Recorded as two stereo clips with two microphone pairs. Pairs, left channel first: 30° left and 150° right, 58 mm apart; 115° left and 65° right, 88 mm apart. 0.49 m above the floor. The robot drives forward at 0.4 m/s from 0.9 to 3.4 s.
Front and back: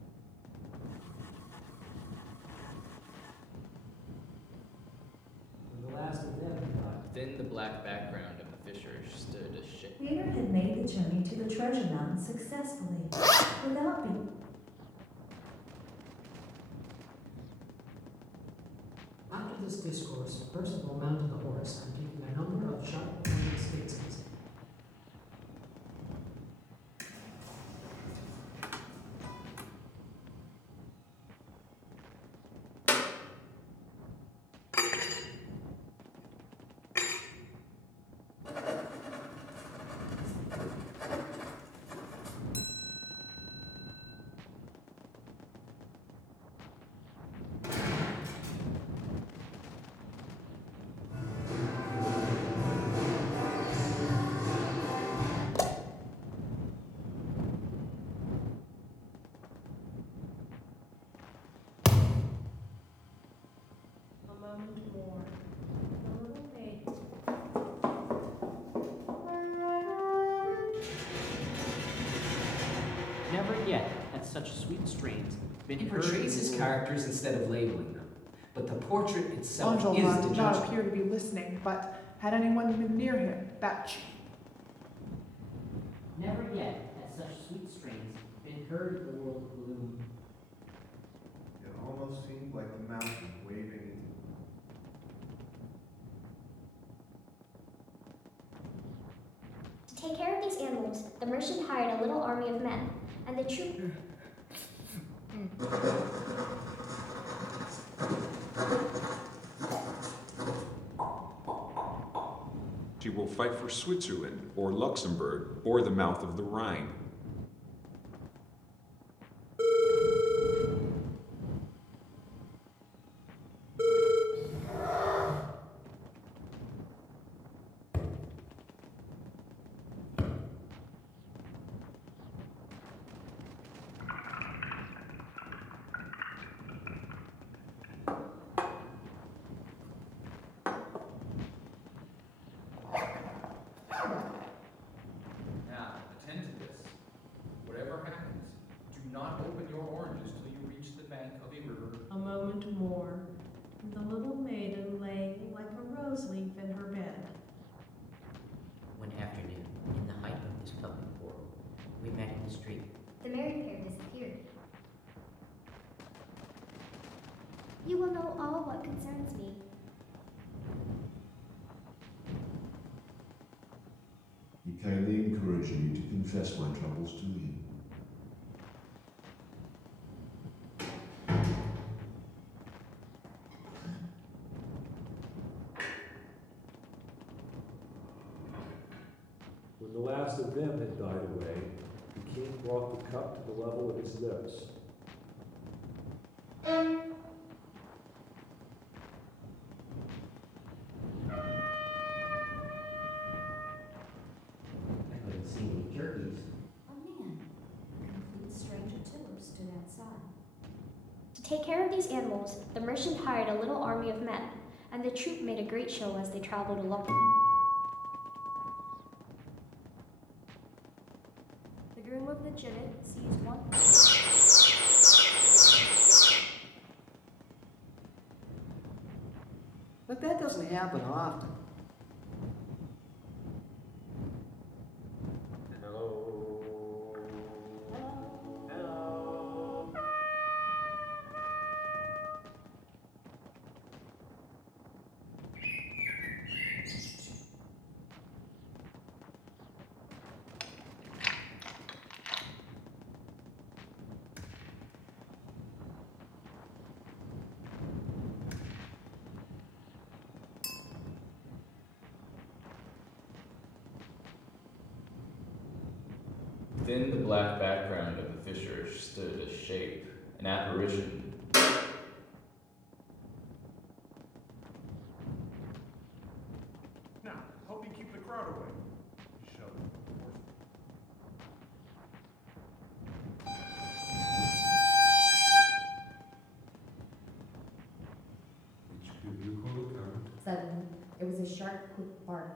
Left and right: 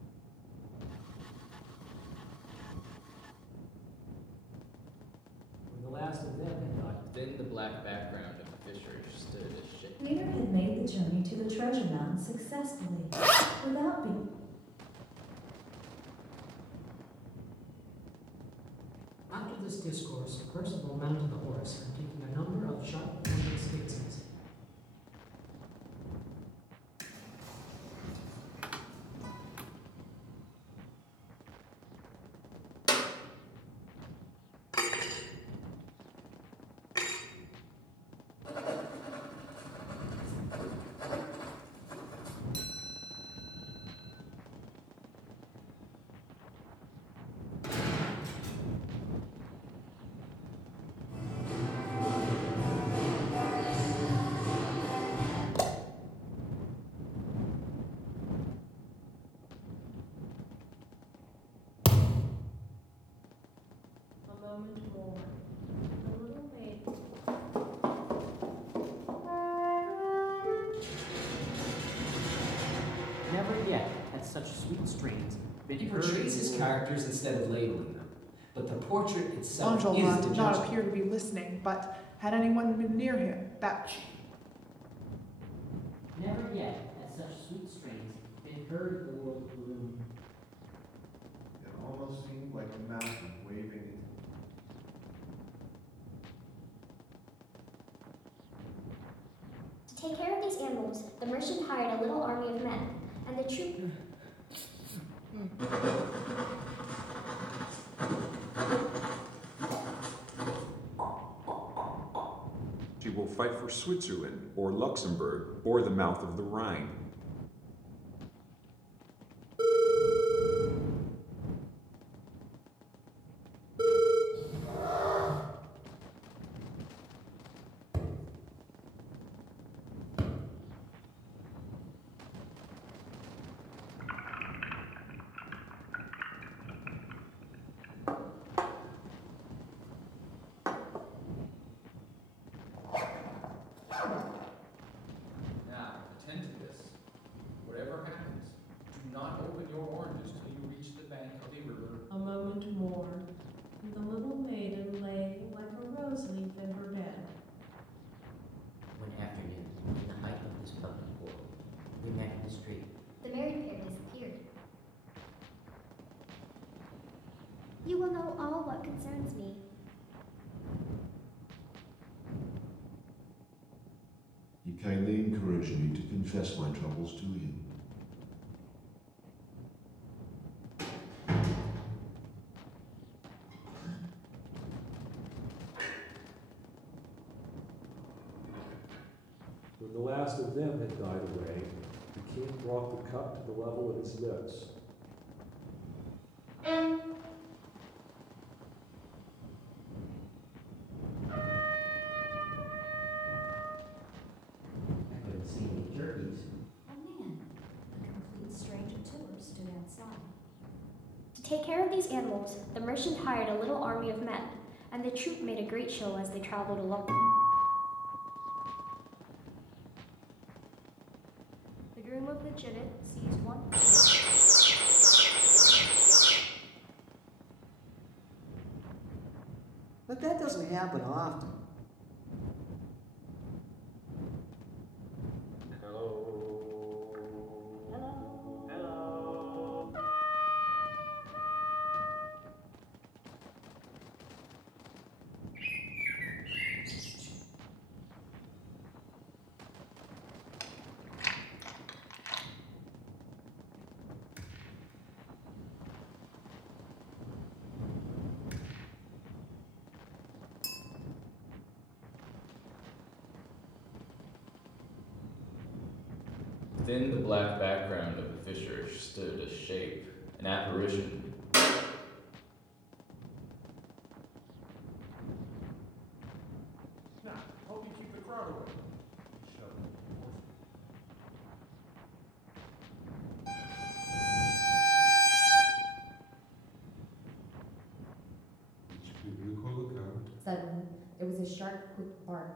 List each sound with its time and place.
5.7 s a man speaking: 175° left, 3.5 m
7.0 s a man speaking: 125° left, 1.3 m
10.0 s a woman speaking: 105° right, 2.5 m
13.1 s a zipper: 50° left, 0.6 m
19.3 s a man speaking: 175° left, 3.5 m
23.2 s a gunshot: 105° right, 1.7 m
27.1 s whispering: 110° right, 2.5 m
28.6 s a cupboard door: 135° right, 0.6 m
32.9 s a clap: 85° left, 0.9 m
34.7 s cutlery clinking: 75° left, 1.3 m
38.5 s writing: 120° left, 2 m
42.5 s a chime: 105° right, 0.9 m
47.6 s a gunshot: 165° left, 2 m
51.1 s singing: 175° right, 3 m
55.5 s a pop: 60° left, 1.0 m
61.9 s a thud: 130° left, 0.6 m
64.3 s a woman speaking: 110° right, 2.0 m
66.9 s running footsteps: 65° right, 1.1 m; by 69.1 s 125° right, 2.5 m
69.2 s a flute: straight behind, 3.5 m
70.7 s dishes clattering: 85° right, 4 m
73.3 s a man speaking: 35° right, 0.8 m
75.8 s a man speaking: 75° right, 2.5 m
79.6 s a woman speaking: 35° left, 0.9 m
83.8 s whispering: 65° right, 1.0 m
86.1 s a man speaking: 110° right, 4 m
91.6 s a man speaking: 110° right, 3.5 m
93.0 s a finger snap: 160° right, 3 m
99.9 s a woman speaking: 135° left, 1.7 m
103.8 s crying: 90° right, 0.6 m
105.6 s writing: 170° right, 1.3 m
109.7 s a pop: 125° right, 3 m
111.0 s a pop: 95° right, 4.5 m
113.0 s a man speaking: 55° right, 0.7 m
119.6 s a phone ringing: 100° right, 1.3 m
124.3 s a cat meowing: 85° right, 3 m
127.9 s hammering: 35° right, 1.4 m
134.0 s keys jangling: 35° left, 1.0 m
138.1 s dishes clattering: 110° right, 0.8 m
142.8 s a zipper: 145° left, 1.0 m
145.6 s a man speaking: 90° right, 3 m
152.1 s a woman speaking: 50° right, 2 m
159.0 s a man speaking: 50° right, 1.8 m
163.2 s a woman speaking: 105° right, 2.0 m
167.8 s a woman speaking: 130° right, 1.0 m
174.6 s a man speaking: 150° right, 2.5 m
180.8 s a rattle: 110° right, 1.8 m
185.8 s a clunk: 85° right, 3.5 m
189.8 s a man speaking: 105° right, 0.9 m
196.6 s a violin: 140° right, 1.3 m
201.3 s a trumpet: 80° right, 4 m
205.1 s a man speaking: 60° right, 4.5 m
206.9 s a woman speaking: 170° left, 2.5 m
211.3 s a woman speaking: 160° left, 1.0 m
217.1 s a guitar: 10° right, 1.3 m
222.0 s a woman speaking: 55° left, 0.8 m
223.7 s an alarm: 10° right, 0.8 m
230.1 s a man speaking: 20° right, 0.9 m
235.7 s singing: 10° right, 0.9 m
239.9 s a trumpet: 85° left, 0.7 m
245.6 s a bird: 150° right, 1.9 m
250.6 s chewing: 90° left, 0.6 m
254.4 s a gunshot: 125° right, 0.8 m
260.6 s a bell: 110° left, 1.0 m
266.7 s a man speaking: 80° left, 1.5 m
271.5 s a clap: 125° right, 3 m
277.2 s a man speaking: 45° right, 1.6 m
283.5 s a violin: 150° left, 2.5 m
288.9 s a man speaking: 160° left, 2.5 m
290.4 s a woman speaking: 115° right, 2 m